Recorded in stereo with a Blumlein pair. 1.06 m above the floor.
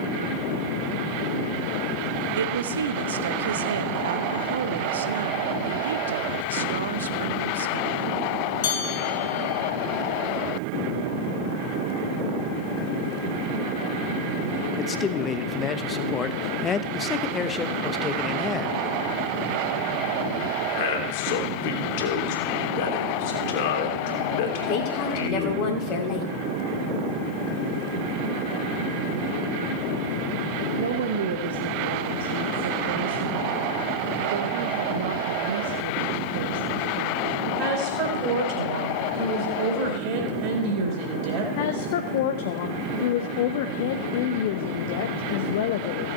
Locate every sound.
2.4 s a woman speaking: 65° right, 0.7 m
8.6 s a bell: 55° left, 3 m
14.8 s a man speaking: 20° left, 1.0 m
20.8 s a man speaking: 50° left, 2.5 m
24.7 s a woman speaking: 40° left, 2.5 m
30.8 s a woman speaking: 60° right, 0.9 m
37.6 s a woman speaking: 40° right, 4 m
41.5 s a woman speaking: 50° left, 0.8 m